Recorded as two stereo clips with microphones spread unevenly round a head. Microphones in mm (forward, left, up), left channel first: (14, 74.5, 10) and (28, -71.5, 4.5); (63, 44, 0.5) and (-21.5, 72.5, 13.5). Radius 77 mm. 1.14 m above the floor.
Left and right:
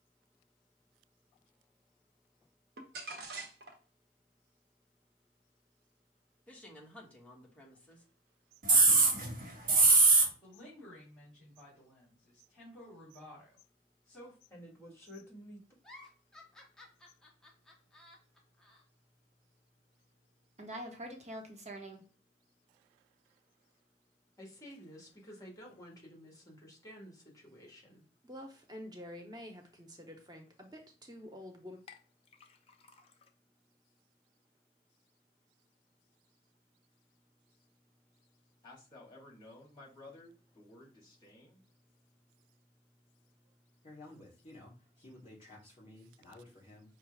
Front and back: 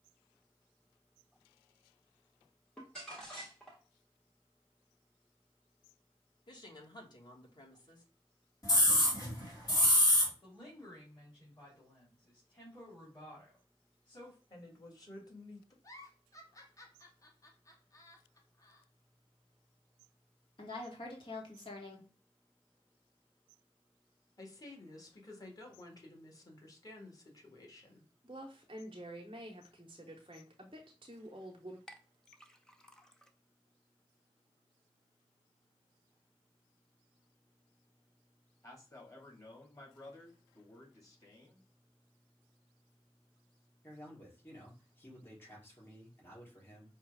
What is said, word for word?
Fishing and hunting on the premises. The lingering mentioned by the lens is tempo rubato. So, and it was certainly. And I have heard a tale concerning. I say this because I don't want you to misunderstand the situation. Bluff and Jerry may have considered Frank a bit too old woman. Hast thou ever known, my brother, the word disdain? Very young with, you know, he would lay traps for me, and I would for him.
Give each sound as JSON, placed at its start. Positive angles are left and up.
{"t": 2.8, "sound": "crumpling", "azimuth_deg": -100, "distance_m": 0.9}
{"t": 6.5, "sound": "a woman speaking", "azimuth_deg": 15, "distance_m": 1.5}
{"t": 8.6, "sound": "a scream", "azimuth_deg": -65, "distance_m": 1.4}
{"t": 10.4, "sound": "a woman speaking", "azimuth_deg": 10, "distance_m": 3.0}
{"t": 14.5, "sound": "a woman speaking", "azimuth_deg": 20, "distance_m": 2.0}
{"t": 15.8, "sound": "a giggle", "azimuth_deg": 10, "distance_m": 0.9}
{"t": 20.6, "sound": "a woman speaking", "azimuth_deg": -45, "distance_m": 1.1}
{"t": 24.4, "sound": "a woman speaking", "azimuth_deg": 30, "distance_m": 1.5}
{"t": 28.2, "sound": "a woman speaking", "azimuth_deg": -145, "distance_m": 0.7}
{"t": 31.9, "sound": "a clink", "azimuth_deg": 70, "distance_m": 0.6}
{"t": 38.6, "sound": "a man speaking", "azimuth_deg": 30, "distance_m": 2.5}
{"t": 43.8, "sound": "a man speaking", "azimuth_deg": 40, "distance_m": 3.5}